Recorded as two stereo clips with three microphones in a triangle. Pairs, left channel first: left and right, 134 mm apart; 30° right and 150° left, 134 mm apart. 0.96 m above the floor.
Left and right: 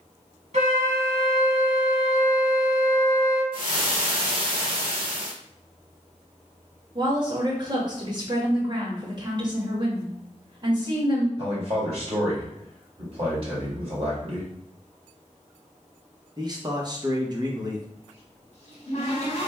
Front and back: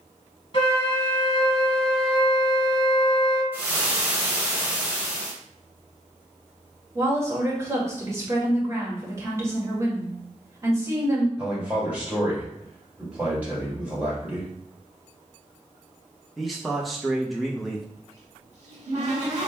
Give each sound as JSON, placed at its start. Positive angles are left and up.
{"t": 0.5, "sound": "a flute", "azimuth_deg": -75, "distance_m": 1.3}
{"t": 3.5, "sound": "frying", "azimuth_deg": -135, "distance_m": 1.6}
{"t": 7.0, "sound": "a woman speaking", "azimuth_deg": -140, "distance_m": 1.4}
{"t": 11.4, "sound": "a man speaking", "azimuth_deg": -130, "distance_m": 2.0}
{"t": 16.4, "sound": "a man speaking", "azimuth_deg": -120, "distance_m": 0.8}
{"t": 18.0, "sound": "a cupboard door", "azimuth_deg": 120, "distance_m": 1.1}